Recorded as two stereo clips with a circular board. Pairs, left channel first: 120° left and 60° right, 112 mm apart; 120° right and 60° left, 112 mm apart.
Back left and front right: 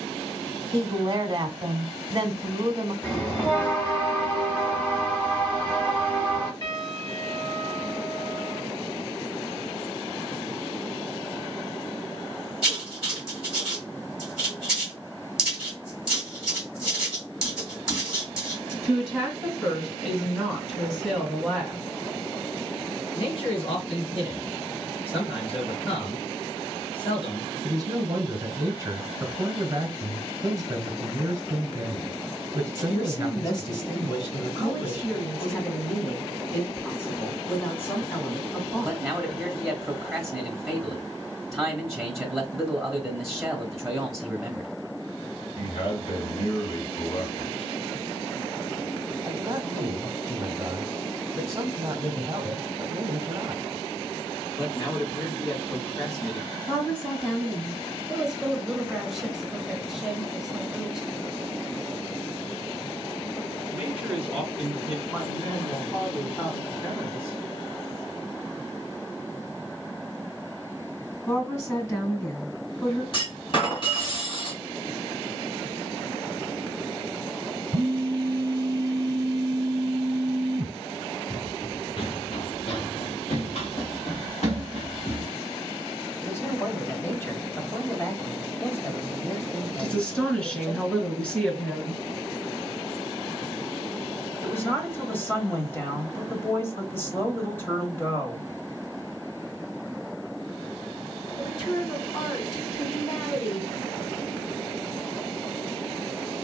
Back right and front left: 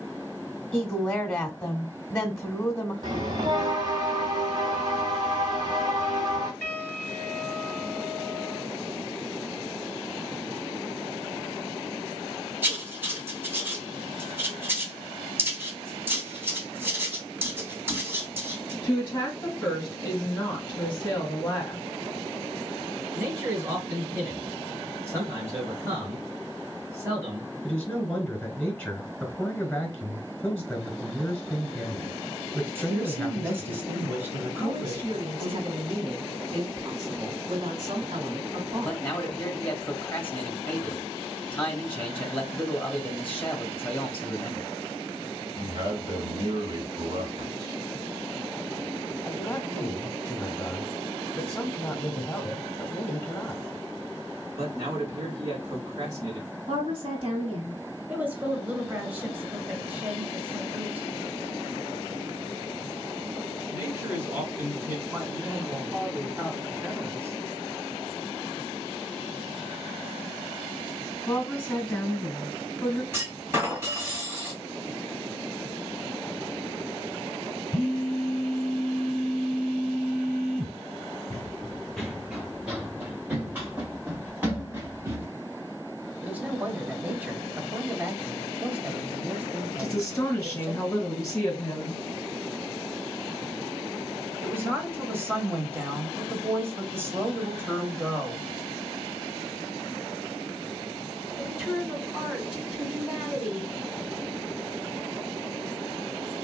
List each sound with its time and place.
0.7 s a woman speaking: 55° right, 0.9 m
3.0 s a bell: 50° left, 1.9 m
6.6 s a piano: 165° left, 1.1 m
12.6 s writing: 15° left, 1.7 m
18.8 s a woman speaking: 175° right, 1.5 m
23.1 s a man speaking: 120° left, 2 m
27.6 s a man speaking: 60° right, 1.4 m
32.8 s a woman speaking: 120° left, 1.3 m
34.6 s a man speaking: 55° left, 1.4 m
38.9 s a man speaking: 150° right, 1.1 m
45.5 s a man speaking: 100° left, 1.8 m
49.2 s a man speaking: 65° right, 1.0 m
54.6 s a man speaking: 70° left, 1.2 m
56.7 s a woman speaking: 45° left, 1.4 m
58.1 s a woman speaking: 20° left, 1.3 m
63.7 s a man speaking: 15° left, 1.6 m
65.1 s a man speaking: 115° left, 1.9 m
71.3 s a woman speaking: 170° left, 1.7 m
73.1 s a clunk: 120° left, 1.9 m
77.7 s a phone buzzing: 50° right, 1.2 m
81.3 s running footsteps: 175° left, 0.7 m; by 85.3 s 130° left, 2.5 m
86.2 s a man speaking: 105° left, 0.9 m
89.8 s a woman speaking: 165° right, 1.4 m
94.4 s a woman speaking: 85° left, 0.9 m
101.4 s a woman speaking: 140° left, 1.8 m